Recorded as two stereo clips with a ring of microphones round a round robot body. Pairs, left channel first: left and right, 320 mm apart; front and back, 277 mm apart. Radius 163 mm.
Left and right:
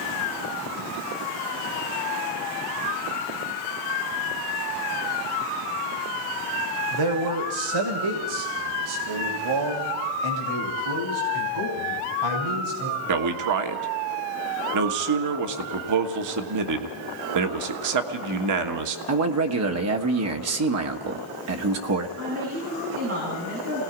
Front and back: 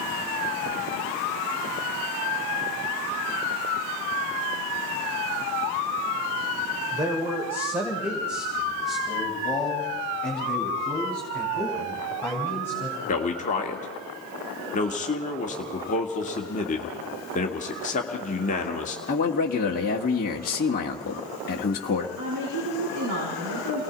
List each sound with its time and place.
6.9 s a man speaking: 100° right, 1.9 m; by 13.0 s 85° right, 5 m
13.1 s a man speaking: 65° right, 1.4 m
19.1 s a man speaking: 55° right, 1.2 m
22.2 s a woman speaking: 140° right, 7.5 m